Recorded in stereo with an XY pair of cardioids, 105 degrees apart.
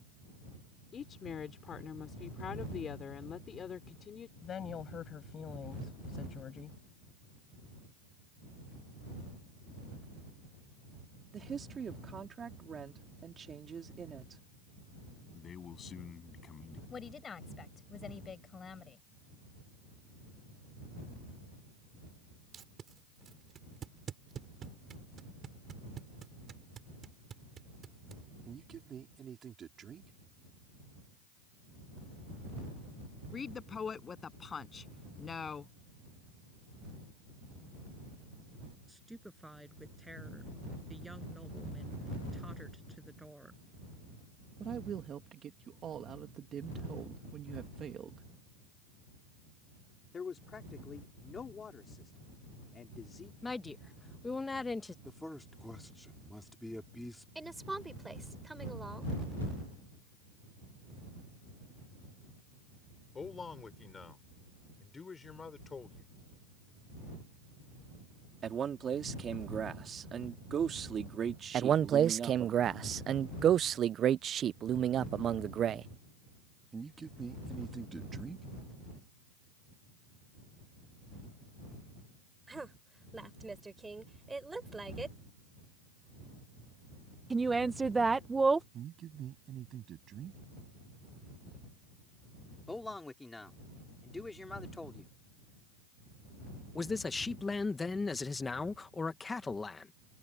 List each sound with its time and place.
0.9 s a woman speaking: 50° left
4.4 s a woman speaking: 50° left
11.3 s a woman speaking: 45° right
15.3 s a man speaking: 45° left
16.9 s a woman speaking: 40° left
22.5 s tape being pulled: 50° right
28.4 s a man speaking: 50° right
33.3 s a woman speaking: 35° left
38.9 s a woman speaking: 5° right
44.6 s a woman speaking: 55° right
50.1 s a man speaking: 40° left
53.4 s a woman speaking: 20° left
55.0 s a man speaking: 5° left
57.4 s a woman speaking: 10° right
63.1 s a man speaking: 30° left
68.4 s a man speaking: 50° right
71.5 s a man speaking: 60° right
76.7 s a man speaking: 30° right
82.5 s a woman speaking: 20° right
87.3 s a woman speaking: 25° right
88.7 s a man speaking: 65° right
92.7 s a man speaking: 15° left
96.8 s a man speaking: 25° left